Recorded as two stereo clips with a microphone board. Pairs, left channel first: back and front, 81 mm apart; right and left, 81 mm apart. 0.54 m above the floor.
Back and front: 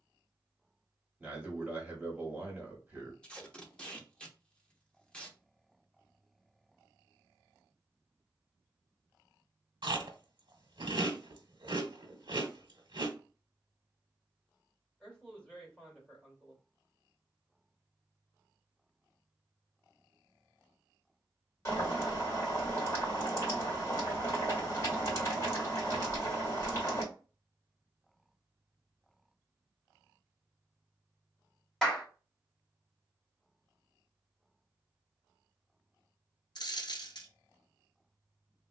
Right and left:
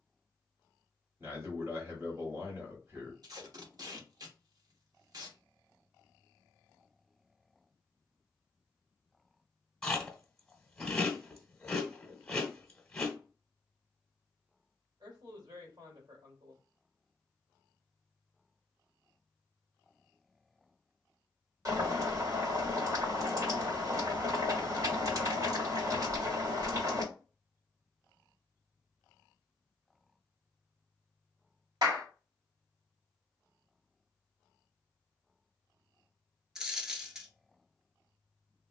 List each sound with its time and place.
1.2 s a man speaking: 60° left, 1.4 m
3.2 s tape being pulled: 105° left, 0.7 m
9.8 s chewing: 10° right, 0.8 m
15.0 s a man speaking: 100° left, 2 m
21.6 s boiling: 125° left, 1.9 m
31.8 s a clap: 95° left, 1.9 m
36.5 s a dropped coin: 170° left, 0.9 m